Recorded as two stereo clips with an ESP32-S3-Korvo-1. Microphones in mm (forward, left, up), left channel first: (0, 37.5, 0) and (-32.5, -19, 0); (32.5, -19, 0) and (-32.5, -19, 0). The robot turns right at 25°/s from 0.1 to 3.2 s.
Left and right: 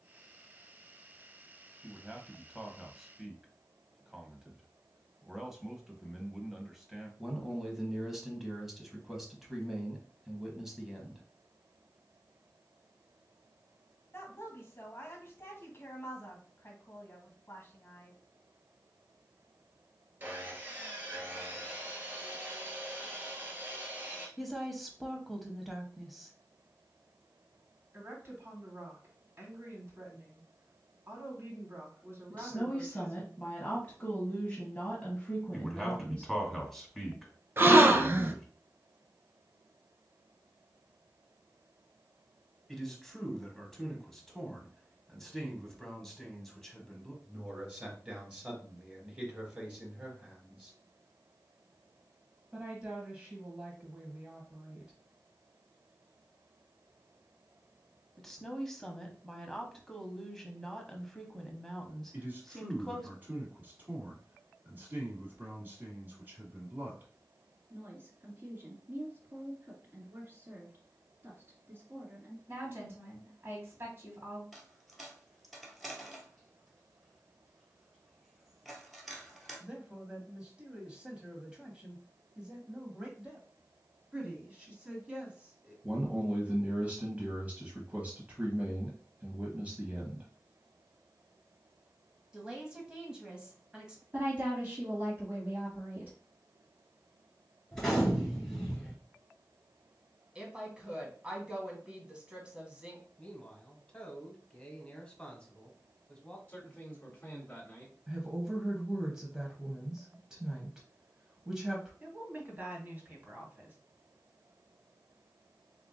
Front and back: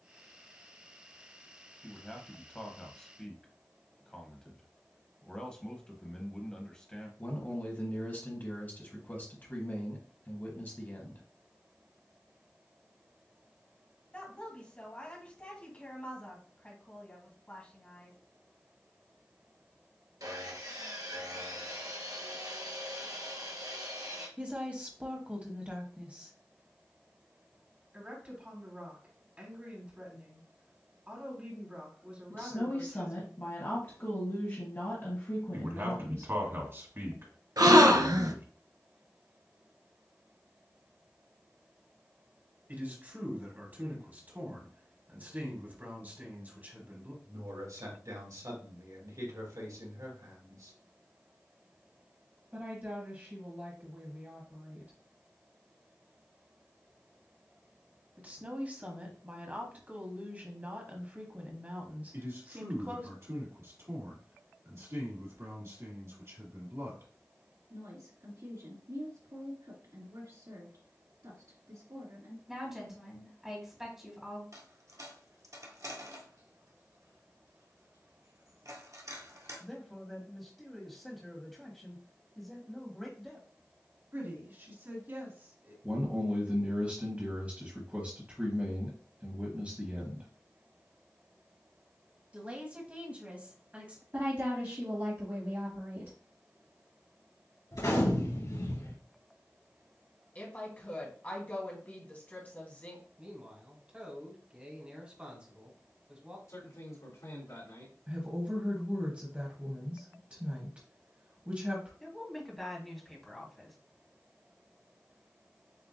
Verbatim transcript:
He would have to be taught how to speak, he commented, or else most of the men wouldn't understand. One only, the nearest and dearest, is requested to remain and witness the end. That will be so. I understand you, Karamazov, cried Kolya with flashing eyes. His eyes sparkled in the darkness. Erect upon the rock, angry and threatening, Otto Liedenbrock was a rather snowy summit by an optical illusion not unfrequent. He would have to be taught how to speak. It is true that her tunic was torn and stained with brown stains which had been blood. Nora sat down suddenly and hid her face in her hands. But I doubt if she will like the way we operate. The snowy summit, by an optical illusion not unfrequent in mountains, it is true that her tunic was torn and stained with brown stains which had been blood. Noise, confusion, meals poorly cooked and worse served, dust, disorder, and... Now, gentlemen, I expect you've all... Therefore, that mysterious center of attraction is at no great depth. Pretty, she said yes. One only, the nearest and dearest, is requested to remain and witness the end. Delays are dangerous, but I doubt if she will like the way we operate. If I could, I'd go and feed the strips of zinc. Meanwhile, Toad, gay and irresponsible, has walked. Certain things were planned that night. I have overheard words of that woman's tonight, which have... It won't make a bad newspaper office.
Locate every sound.
1.8 s a man speaking: 80° right, 0.9 m; by 7.1 s 45° right, 0.9 m
7.2 s a man speaking: 40° right, 1.2 m
14.1 s a woman speaking: 60° left, 1.6 m
20.2 s sawing: straight behind, 1.4 m
24.4 s a woman speaking: 150° left, 1.0 m
27.9 s a woman speaking: 125° right, 1.6 m
32.3 s a woman speaking: 10° left, 1.2 m
35.5 s a man speaking: 150° left, 2.0 m
37.6 s a gasp: 170° right, 0.6 m
42.7 s a man speaking: 140° left, 1.4 m
47.2 s a man speaking: 175° left, 3 m
52.5 s a woman speaking: 170° right, 1.1 m
58.2 s a woman speaking: 140° left, 1.0 m
62.1 s a man speaking: 165° right, 2 m
67.7 s a woman speaking: 170° right, 2.5 m
72.5 s a woman speaking: 105° right, 1.5 m
74.5 s a dropped coin: 150° left, 1.1 m
79.6 s a man speaking: 80° right, 1.4 m
84.1 s a woman speaking: straight behind, 1.9 m
85.8 s a man speaking: 145° right, 1.2 m
92.3 s a woman speaking: 175° right, 1.3 m
94.1 s a woman speaking: 160° right, 1.7 m
97.7 s a gunshot: 20° right, 3 m
100.3 s a woman speaking: 55° right, 1.7 m
103.2 s a man speaking: 120° left, 1.3 m
106.5 s a man speaking: straight ahead, 3.5 m
108.1 s a woman speaking: straight behind, 0.9 m
112.0 s a woman speaking: 85° right, 1.4 m